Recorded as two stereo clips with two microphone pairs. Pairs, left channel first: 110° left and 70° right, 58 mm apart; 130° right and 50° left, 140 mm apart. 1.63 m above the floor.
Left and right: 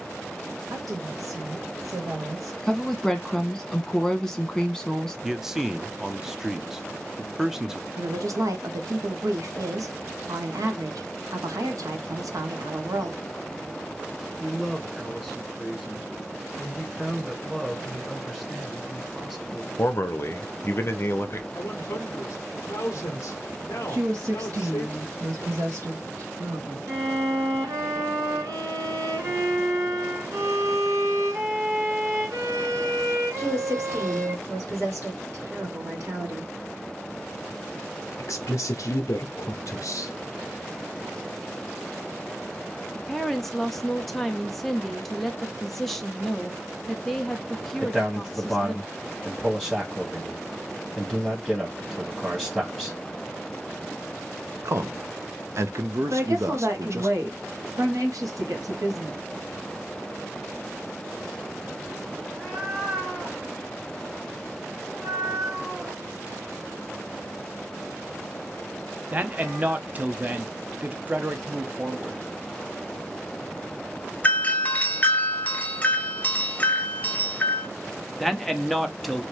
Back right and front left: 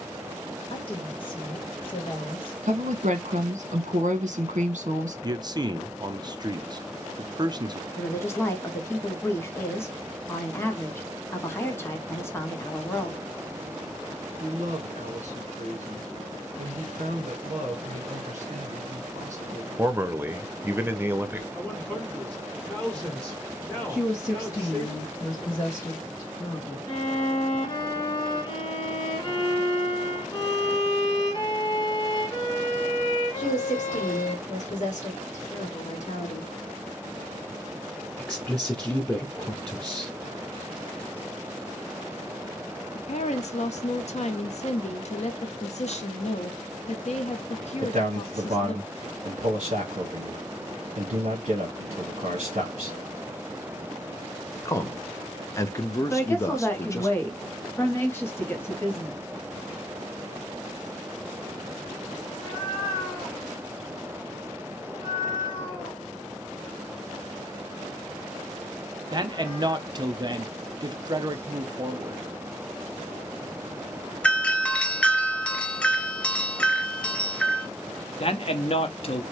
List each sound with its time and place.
0.7 s a woman speaking: 80° right, 1.6 m
2.6 s a woman speaking: 25° left, 1.2 m
5.2 s a man speaking: 10° left, 0.6 m
8.0 s a woman speaking: 60° right, 1.1 m
14.4 s a man speaking: 15° left, 1.7 m
19.8 s a man speaking: 115° left, 0.6 m
21.6 s a man speaking: 150° left, 0.7 m
23.9 s a woman speaking: 60° right, 1.8 m
26.9 s a violin: 70° right, 1.4 m
33.4 s a woman speaking: 100° right, 1.5 m
38.2 s a woman speaking: 145° left, 0.7 m
43.0 s a woman speaking: 160° right, 0.5 m
47.8 s a man speaking: 20° left, 1.3 m
54.6 s a man speaking: 65° right, 0.7 m
56.1 s a woman speaking: 55° right, 1.2 m
62.2 s a cat meowing: 140° right, 1.5 m
69.1 s a man speaking: 10° right, 0.6 m
74.2 s a doorbell: 150° left, 0.5 m
78.2 s a man speaking: 160° right, 0.6 m